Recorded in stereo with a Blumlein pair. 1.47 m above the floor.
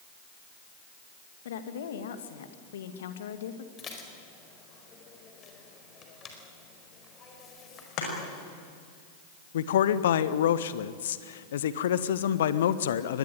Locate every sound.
1.4 s a woman speaking: 60° left, 2 m
3.8 s dishes clattering: 25° left, 4.5 m
8.0 s chopping: 45° left, 6.5 m
9.5 s a man speaking: 60° left, 1.2 m